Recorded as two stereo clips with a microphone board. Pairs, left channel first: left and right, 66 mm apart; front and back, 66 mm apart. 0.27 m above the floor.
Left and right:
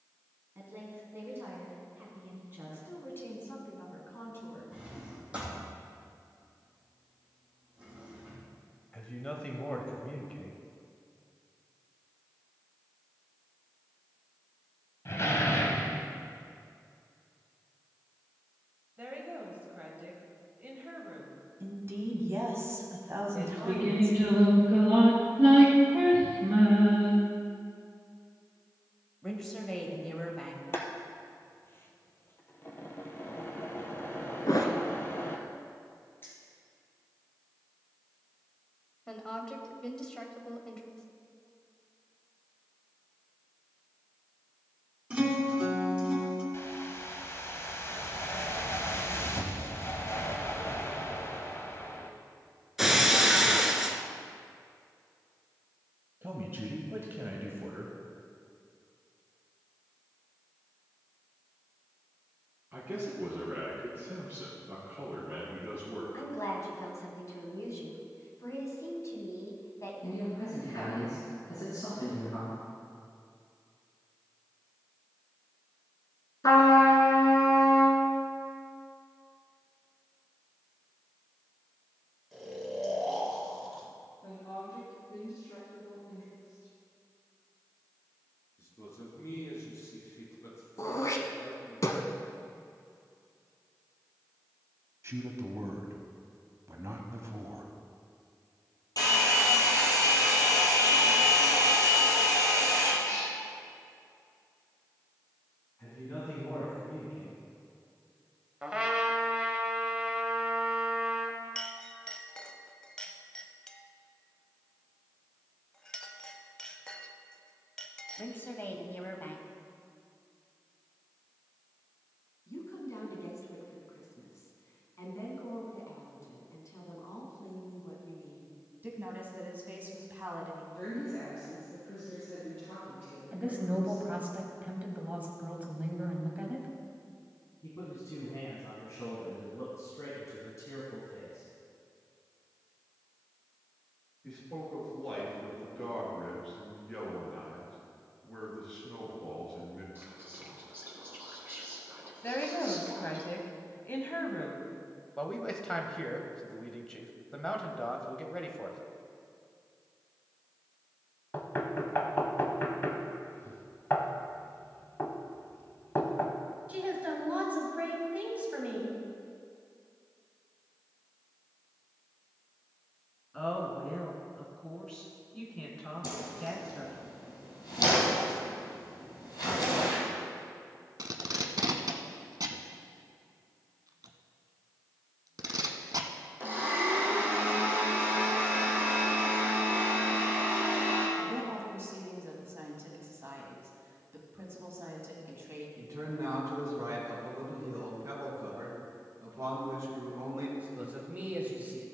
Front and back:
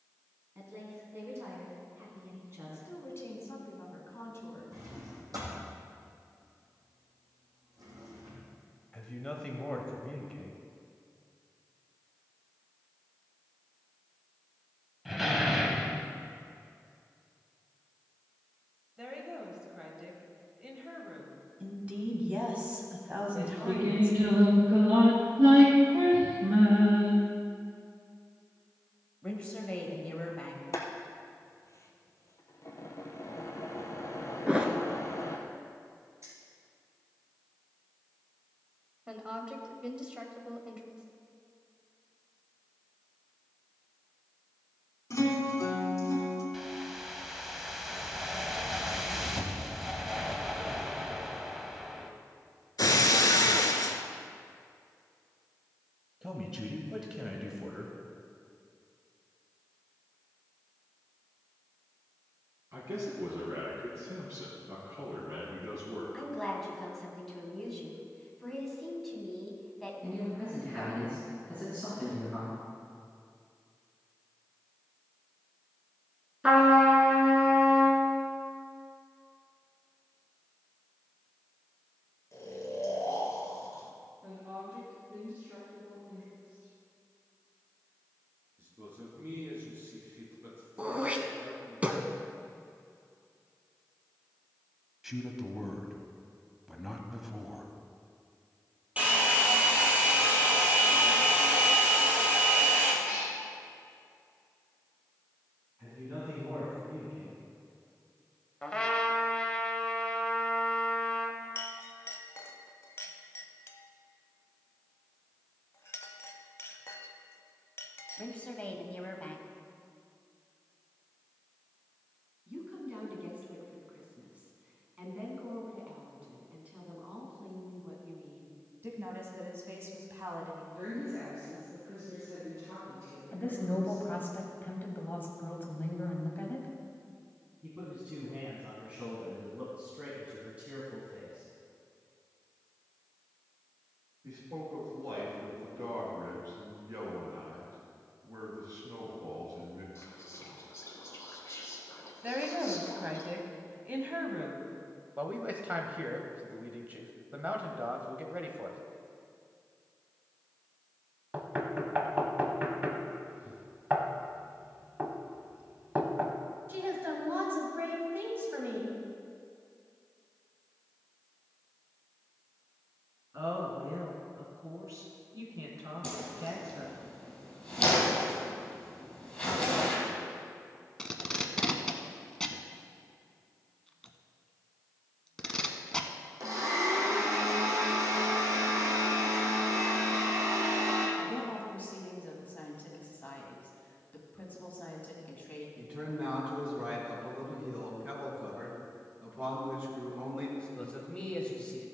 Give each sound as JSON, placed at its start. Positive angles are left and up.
{"t": 0.6, "sound": "a woman speaking", "azimuth_deg": -145, "distance_m": 3.0}
{"t": 2.7, "sound": "a woman speaking", "azimuth_deg": 40, "distance_m": 2.0}
{"t": 4.7, "sound": "a drawer", "azimuth_deg": -165, "distance_m": 3.5}
{"t": 8.9, "sound": "a man speaking", "azimuth_deg": 45, "distance_m": 0.9}
{"t": 15.1, "sound": "a door slam", "azimuth_deg": 95, "distance_m": 1.0}
{"t": 19.0, "sound": "a woman speaking", "azimuth_deg": -120, "distance_m": 1.5}
{"t": 21.6, "sound": "a woman speaking", "azimuth_deg": -120, "distance_m": 1.9}
{"t": 23.4, "sound": "singing", "azimuth_deg": -155, "distance_m": 3.5}
{"t": 29.2, "sound": "a woman speaking", "azimuth_deg": 20, "distance_m": 1.0}
{"t": 30.7, "sound": "boiling", "azimuth_deg": 35, "distance_m": 1.3}
{"t": 34.5, "sound": "a thud", "azimuth_deg": 110, "distance_m": 1.1}
{"t": 36.2, "sound": "keys jangling", "azimuth_deg": 145, "distance_m": 3.0}
{"t": 39.1, "sound": "a woman speaking", "azimuth_deg": 145, "distance_m": 1.0}
{"t": 45.1, "sound": "a guitar", "azimuth_deg": -20, "distance_m": 3.0}
{"t": 46.5, "sound": "a whoosh", "azimuth_deg": 100, "distance_m": 0.9}
{"t": 52.8, "sound": "breaking glass", "azimuth_deg": -5, "distance_m": 0.9}
{"t": 56.2, "sound": "a man speaking", "azimuth_deg": -105, "distance_m": 1.3}
{"t": 62.7, "sound": "a man speaking", "azimuth_deg": -150, "distance_m": 3.0}
{"t": 66.1, "sound": "a woman speaking", "azimuth_deg": 85, "distance_m": 2.0}
{"t": 70.0, "sound": "a man speaking", "azimuth_deg": 110, "distance_m": 3.5}
{"t": 76.4, "sound": "a trumpet", "azimuth_deg": 110, "distance_m": 1.7}
{"t": 82.3, "sound": "snoring", "azimuth_deg": 0, "distance_m": 2.0}
{"t": 84.2, "sound": "a woman speaking", "azimuth_deg": 115, "distance_m": 3.0}
{"t": 88.6, "sound": "a man speaking", "azimuth_deg": 130, "distance_m": 3.5}
{"t": 90.8, "sound": "throat clearing", "azimuth_deg": 115, "distance_m": 0.9}
{"t": 95.0, "sound": "a man speaking", "azimuth_deg": -95, "distance_m": 1.3}
{"t": 99.0, "sound": "a hair dryer", "azimuth_deg": 110, "distance_m": 2.5}
{"t": 103.0, "sound": "a cat meowing", "azimuth_deg": 110, "distance_m": 4.0}
{"t": 105.8, "sound": "a man speaking", "azimuth_deg": 135, "distance_m": 3.0}
{"t": 108.6, "sound": "a trumpet", "azimuth_deg": -50, "distance_m": 1.0}
{"t": 111.5, "sound": "a clink", "azimuth_deg": 15, "distance_m": 0.7}
{"t": 118.2, "sound": "a woman speaking", "azimuth_deg": 55, "distance_m": 1.1}
{"t": 122.5, "sound": "a woman speaking", "azimuth_deg": 115, "distance_m": 2.0}
{"t": 128.8, "sound": "a woman speaking", "azimuth_deg": -145, "distance_m": 1.6}
{"t": 130.7, "sound": "a woman speaking", "azimuth_deg": 145, "distance_m": 4.0}
{"t": 133.3, "sound": "a woman speaking", "azimuth_deg": -35, "distance_m": 1.6}
{"t": 137.6, "sound": "a man speaking", "azimuth_deg": 115, "distance_m": 1.8}
{"t": 144.2, "sound": "a man speaking", "azimuth_deg": 170, "distance_m": 4.0}
{"t": 149.9, "sound": "whispering", "azimuth_deg": -40, "distance_m": 2.5}
{"t": 152.2, "sound": "a woman speaking", "azimuth_deg": 135, "distance_m": 1.3}
{"t": 155.2, "sound": "a man speaking", "azimuth_deg": 155, "distance_m": 1.0}
{"t": 161.3, "sound": "knocking", "azimuth_deg": 125, "distance_m": 0.9}
{"t": 166.7, "sound": "a woman speaking", "azimuth_deg": -145, "distance_m": 1.8}
{"t": 173.3, "sound": "a woman speaking", "azimuth_deg": 165, "distance_m": 3.0}
{"t": 176.0, "sound": "a whoosh", "azimuth_deg": 75, "distance_m": 3.0}
{"t": 181.0, "sound": "tape being pulled", "azimuth_deg": -80, "distance_m": 0.8}
{"t": 186.4, "sound": "a blender", "azimuth_deg": -150, "distance_m": 2.5}
{"t": 191.2, "sound": "a woman speaking", "azimuth_deg": -55, "distance_m": 2.0}
{"t": 195.8, "sound": "a man speaking", "azimuth_deg": -125, "distance_m": 2.5}
{"t": 200.6, "sound": "a man speaking", "azimuth_deg": -55, "distance_m": 1.6}